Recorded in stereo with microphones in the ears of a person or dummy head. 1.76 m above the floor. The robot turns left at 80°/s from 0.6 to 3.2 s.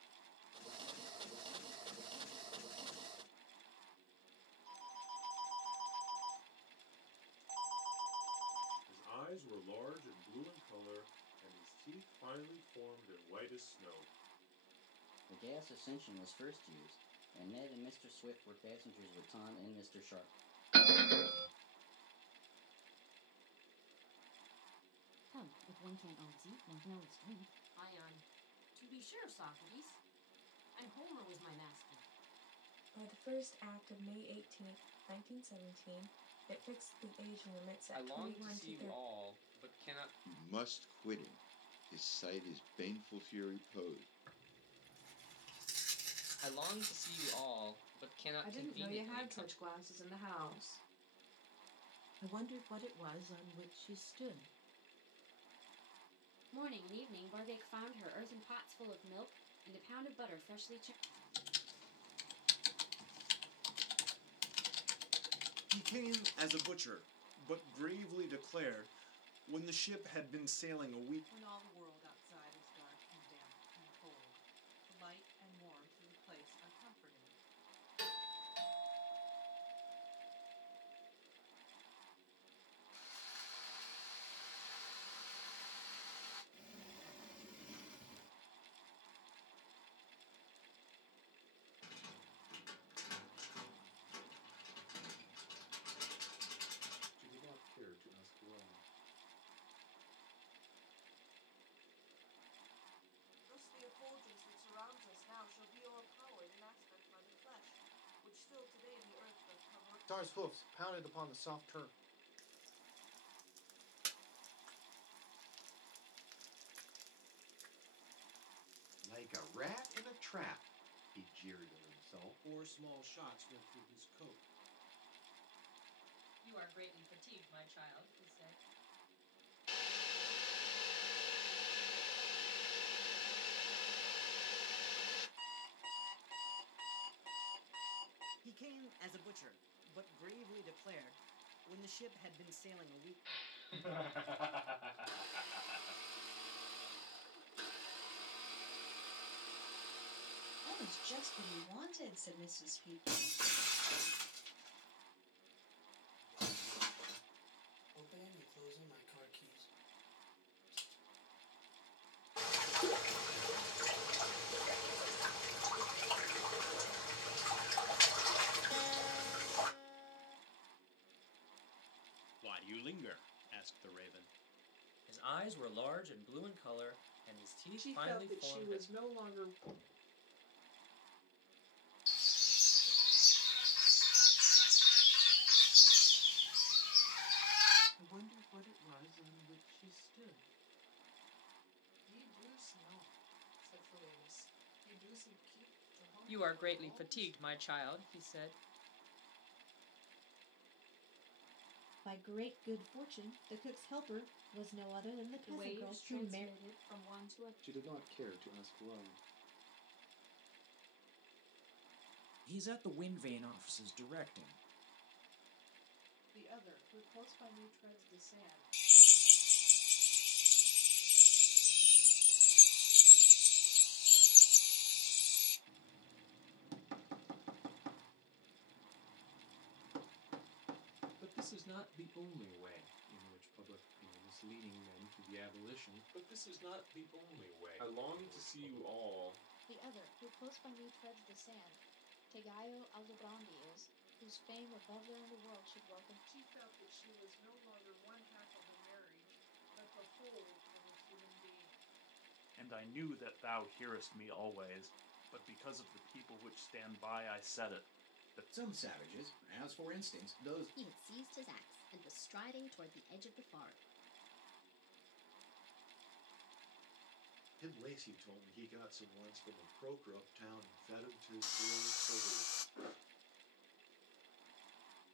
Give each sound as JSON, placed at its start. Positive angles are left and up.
{"t": 4.7, "sound": "a phone ringing", "side_deg": -55, "distance_m": 1.2}
{"t": 8.9, "sound": "a man speaking", "side_deg": 55, "distance_m": 1.2}
{"t": 15.3, "sound": "a man speaking", "side_deg": 25, "distance_m": 0.7}
{"t": 20.7, "sound": "a bell", "side_deg": -65, "distance_m": 0.6}
{"t": 25.3, "sound": "a woman speaking", "side_deg": -15, "distance_m": 0.6}
{"t": 27.8, "sound": "a man speaking", "side_deg": 80, "distance_m": 1.2}
{"t": 32.9, "sound": "a woman speaking", "side_deg": -15, "distance_m": 2.5}
{"t": 37.9, "sound": "a man speaking", "side_deg": -15, "distance_m": 1.0}
{"t": 40.2, "sound": "a man speaking", "side_deg": 35, "distance_m": 0.6}
{"t": 44.3, "sound": "tearing paper", "side_deg": -55, "distance_m": 1.5}
{"t": 46.4, "sound": "a man speaking", "side_deg": 35, "distance_m": 0.8}
{"t": 48.4, "sound": "a woman speaking", "side_deg": 0, "distance_m": 1.8}
{"t": 52.2, "sound": "a woman speaking", "side_deg": -20, "distance_m": 0.6}
{"t": 56.5, "sound": "a woman speaking", "side_deg": -35, "distance_m": 1.2}
{"t": 61.0, "sound": "typing on a keyboard", "side_deg": 50, "distance_m": 0.6}
{"t": 65.7, "sound": "a man speaking", "side_deg": -75, "distance_m": 0.7}
{"t": 71.3, "sound": "a woman speaking", "side_deg": 10, "distance_m": 2.5}
{"t": 78.0, "sound": "a doorbell", "side_deg": -55, "distance_m": 1.8}
{"t": 82.9, "sound": "sawing", "side_deg": 15, "distance_m": 0.7}
{"t": 86.5, "sound": "a sliding door", "side_deg": -10, "distance_m": 0.7}
{"t": 91.8, "sound": "a rattle", "side_deg": 25, "distance_m": 0.9}
{"t": 97.2, "sound": "a man speaking", "side_deg": -30, "distance_m": 1.4}
{"t": 103.5, "sound": "a woman speaking", "side_deg": 5, "distance_m": 2.5}
{"t": 110.1, "sound": "a man speaking", "side_deg": 10, "distance_m": 0.9}
{"t": 112.4, "sound": "frying", "side_deg": -65, "distance_m": 0.6}
{"t": 119.0, "sound": "a man speaking", "side_deg": 0, "distance_m": 1.4}
{"t": 122.4, "sound": "a man speaking", "side_deg": -55, "distance_m": 1.1}
{"t": 126.4, "sound": "a woman speaking", "side_deg": -45, "distance_m": 2.0}
{"t": 129.7, "sound": "boiling", "side_deg": 25, "distance_m": 0.7}
{"t": 135.4, "sound": "an alarm clock", "side_deg": -10, "distance_m": 1.7}
{"t": 138.4, "sound": "a man speaking", "side_deg": -55, "distance_m": 0.5}
{"t": 143.2, "sound": "laughter", "side_deg": 5, "distance_m": 2.0}
{"t": 144.9, "sound": "a blender", "side_deg": -75, "distance_m": 2.0}
{"t": 150.7, "sound": "a woman speaking", "side_deg": 5, "distance_m": 2.5}
{"t": 153.1, "sound": "breaking glass", "side_deg": -25, "distance_m": 1.9}
{"t": 157.9, "sound": "keys jangling", "side_deg": 45, "distance_m": 2.0}
{"t": 162.4, "sound": "a bird", "side_deg": 25, "distance_m": 1.9}
{"t": 168.7, "sound": "a guitar", "side_deg": -5, "distance_m": 2.5}
{"t": 172.4, "sound": "a man speaking", "side_deg": 55, "distance_m": 0.5}
{"t": 175.1, "sound": "a man speaking", "side_deg": 65, "distance_m": 0.9}
{"t": 177.8, "sound": "a woman speaking", "side_deg": -60, "distance_m": 0.9}
{"t": 179.6, "sound": "knocking", "side_deg": 15, "distance_m": 0.8}
{"t": 182.1, "sound": "a bird", "side_deg": 65, "distance_m": 1.3}
{"t": 188.0, "sound": "a woman speaking", "side_deg": 0, "distance_m": 1.5}
{"t": 192.1, "sound": "a woman speaking", "side_deg": -35, "distance_m": 2.0}
{"t": 196.3, "sound": "a woman speaking", "side_deg": 60, "distance_m": 0.5}
{"t": 202.1, "sound": "a woman speaking", "side_deg": -45, "distance_m": 1.0}
{"t": 205.5, "sound": "a woman speaking", "side_deg": -10, "distance_m": 1.7}
{"t": 207.6, "sound": "a man speaking", "side_deg": -35, "distance_m": 0.7}
{"t": 212.5, "sound": "a man speaking", "side_deg": -50, "distance_m": 0.6}
{"t": 216.3, "sound": "a woman speaking", "side_deg": -30, "distance_m": 1.8}
{"t": 218.7, "sound": "a drill", "side_deg": 65, "distance_m": 0.5}
{"t": 225.7, "sound": "knocking", "side_deg": -65, "distance_m": 0.7}
{"t": 231.2, "sound": "a man speaking", "side_deg": 0, "distance_m": 1.7}
{"t": 236.1, "sound": "a man speaking", "side_deg": -5, "distance_m": 2.5}
{"t": 237.8, "sound": "a man speaking", "side_deg": -50, "distance_m": 1.2}
{"t": 239.7, "sound": "a woman speaking", "side_deg": 20, "distance_m": 0.9}
{"t": 246.3, "sound": "a woman speaking", "side_deg": -55, "distance_m": 1.4}
{"t": 252.6, "sound": "a man speaking", "side_deg": 15, "distance_m": 0.7}
{"t": 258.5, "sound": "a man speaking", "side_deg": -45, "distance_m": 0.9}
{"t": 260.8, "sound": "a woman speaking", "side_deg": 55, "distance_m": 0.5}
{"t": 267.6, "sound": "a man speaking", "side_deg": 10, "distance_m": 1.9}
{"t": 271.4, "sound": "sawing", "side_deg": 75, "distance_m": 0.5}
{"t": 272.8, "sound": "a thud", "side_deg": 55, "distance_m": 2.0}